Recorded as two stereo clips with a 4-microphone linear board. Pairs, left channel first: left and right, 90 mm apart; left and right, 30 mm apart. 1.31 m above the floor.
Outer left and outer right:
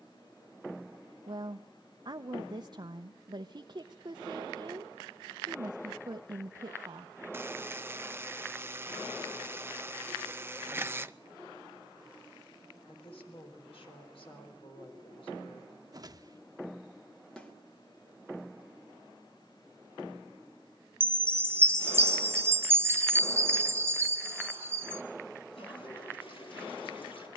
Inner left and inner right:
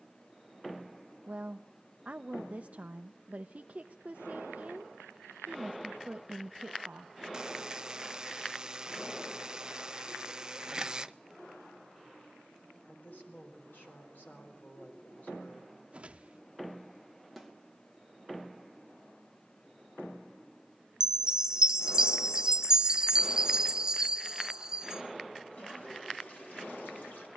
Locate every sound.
1.3 s a woman speaking: 50° right (ahead or behind), 0.6 m
7.3 s a buzzer: 25° right (ahead or behind), 0.5 m
12.8 s a woman speaking: 85° left, 4 m
15.9 s a whoosh: 45° right (ahead or behind), 0.8 m
17.4 s a snare drum: 10° left (ahead or behind), 1.9 m
21.0 s a chime: 25° right (ahead or behind), 0.8 m
25.5 s a toilet flushing: 70° left (ahead or behind), 3 m